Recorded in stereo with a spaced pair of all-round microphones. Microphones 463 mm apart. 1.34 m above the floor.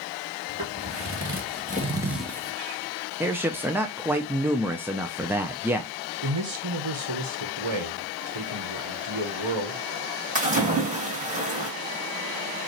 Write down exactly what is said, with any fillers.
Airships are not quite numerous enough for that yet. In this universalistic way, taking the ideal world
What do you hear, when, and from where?
0.5 s footsteps: 45° right (ahead or behind), 1.8 m; by 2.5 s 10° left (ahead or behind), 1.5 m
3.2 s a man speaking: 5° right (ahead or behind), 0.6 m
6.2 s a man speaking: 75° right (ahead or behind), 1.5 m
10.3 s a splash: 15° right (ahead or behind), 2.5 m